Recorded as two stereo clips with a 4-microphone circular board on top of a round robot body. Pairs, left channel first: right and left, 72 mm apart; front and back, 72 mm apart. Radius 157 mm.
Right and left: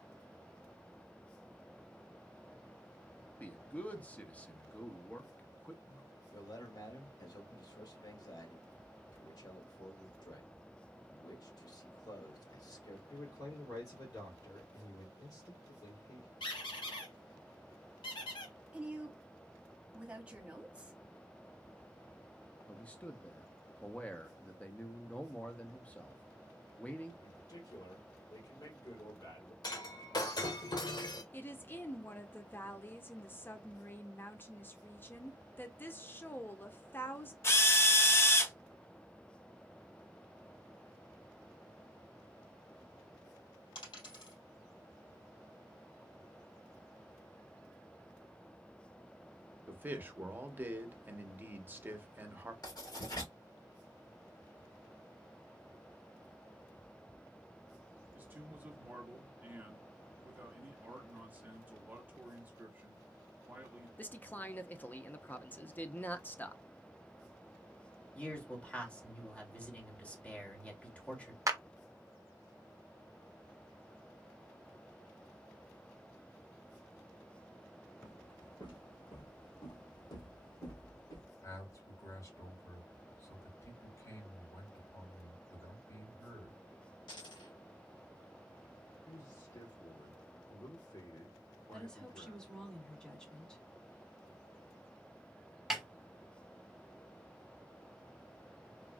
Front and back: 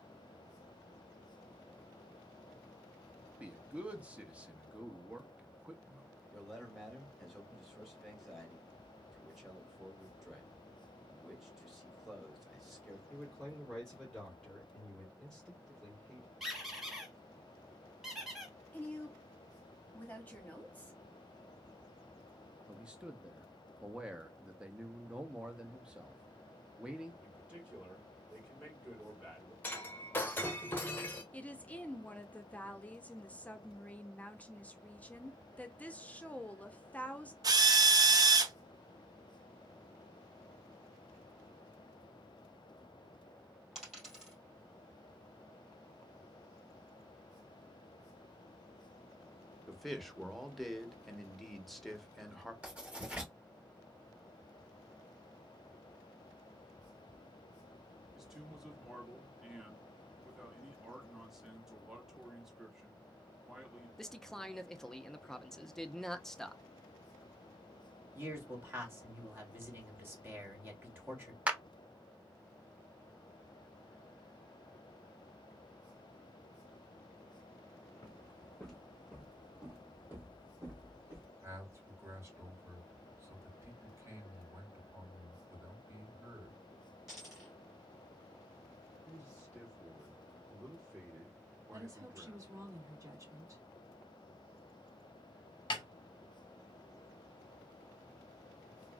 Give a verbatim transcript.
Be a good citizen and go to work and quit work. Your letter, madam, has opened a source of anxiety, to which I look forward with dread, which, to see closed, I scarce... You would claim the rights of a doctor, and you would instinctively hate it. And you... without your notes? Well, he stood there, aware that they knew no more than himself, waiting. In particular, they can make good or bad. It is in one of the valleys in the submarine mountainous region that this shoal of thousands... The fish were all dead and indeed stiff and hard. His tomb was of marble and, without any art nonsense or laudatory inscription, quietly... This decline of Italy in the provinces did not stop. Years will pass and you will have visiting of despair and yet be tortured. Paths progressed over, so that people came and went upon them without being heard. He's a stiff woman, a little faded. Let us hope she was wrong in her judgment.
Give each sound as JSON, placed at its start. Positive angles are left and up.
{"t": 3.4, "sound": "a man speaking", "azimuth_deg": -135, "distance_m": 0.9}
{"t": 6.3, "sound": "a man speaking", "azimuth_deg": -95, "distance_m": 1.8}
{"t": 13.1, "sound": "a man speaking", "azimuth_deg": -80, "distance_m": 2.0}
{"t": 16.4, "sound": "a squeak", "azimuth_deg": -95, "distance_m": 0.5}
{"t": 18.7, "sound": "a woman speaking", "azimuth_deg": 35, "distance_m": 1.4}
{"t": 22.7, "sound": "a man speaking", "azimuth_deg": -125, "distance_m": 0.7}
{"t": 27.2, "sound": "a man speaking", "azimuth_deg": -105, "distance_m": 2.5}
{"t": 29.6, "sound": "breaking glass", "azimuth_deg": -65, "distance_m": 0.7}
{"t": 31.3, "sound": "a woman speaking", "azimuth_deg": -55, "distance_m": 0.8}
{"t": 37.4, "sound": "a drill", "azimuth_deg": -145, "distance_m": 0.6}
{"t": 43.8, "sound": "a dropped coin", "azimuth_deg": -95, "distance_m": 2.5}
{"t": 49.7, "sound": "a man speaking", "azimuth_deg": 85, "distance_m": 0.9}
{"t": 52.6, "sound": "writing", "azimuth_deg": -110, "distance_m": 2.5}
{"t": 58.1, "sound": "a man speaking", "azimuth_deg": 105, "distance_m": 1.5}
{"t": 64.0, "sound": "a man speaking", "azimuth_deg": -75, "distance_m": 0.7}
{"t": 68.2, "sound": "a man speaking", "azimuth_deg": -150, "distance_m": 1.6}
{"t": 71.5, "sound": "a clap", "azimuth_deg": 115, "distance_m": 0.7}
{"t": 78.0, "sound": "footsteps", "azimuth_deg": -30, "distance_m": 0.5}
{"t": 81.4, "sound": "a man speaking", "azimuth_deg": -130, "distance_m": 1.8}
{"t": 87.1, "sound": "a dropped coin", "azimuth_deg": -95, "distance_m": 1.9}
{"t": 89.0, "sound": "a man speaking", "azimuth_deg": -110, "distance_m": 1.9}
{"t": 91.7, "sound": "a woman speaking", "azimuth_deg": -165, "distance_m": 1.5}
{"t": 95.7, "sound": "a snare drum", "azimuth_deg": 5, "distance_m": 0.6}